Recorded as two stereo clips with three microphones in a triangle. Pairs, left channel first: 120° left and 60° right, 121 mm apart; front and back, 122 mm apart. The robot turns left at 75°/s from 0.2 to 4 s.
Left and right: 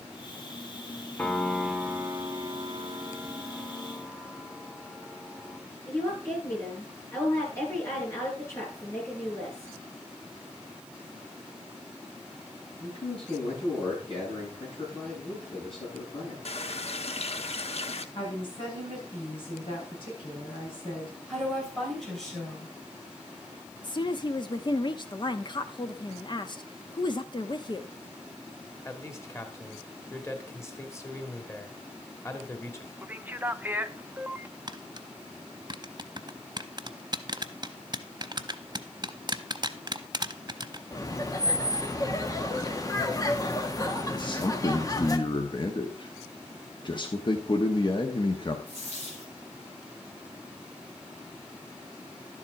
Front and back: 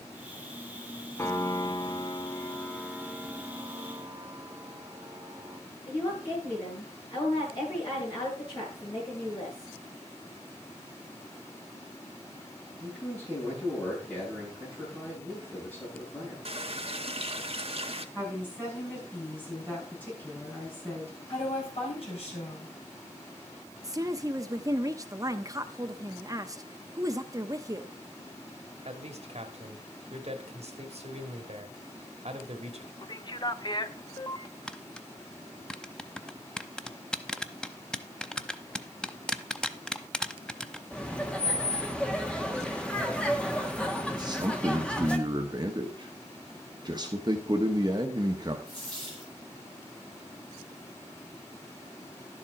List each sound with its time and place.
1.2 s a piano: 50° left, 0.8 m; by 5.6 s 160° right, 0.8 m
5.9 s a woman speaking: 55° left, 9.5 m
12.8 s a man speaking: 75° left, 9.5 m
16.4 s a running tap: 145° left, 0.8 m
18.1 s a woman speaking: 75° left, 6.5 m
21.3 s a woman speaking: 35° left, 7 m
23.8 s a woman speaking: 135° left, 0.8 m
28.9 s a man speaking: 175° right, 1.6 m
33.0 s a man speaking: 5° left, 0.7 m
34.7 s tapping: 80° right, 0.6 m
40.9 s laughter: 75° left, 1.4 m
44.2 s a man speaking: 145° left, 1.0 m
48.7 s a dropped coin: 45° left, 7.5 m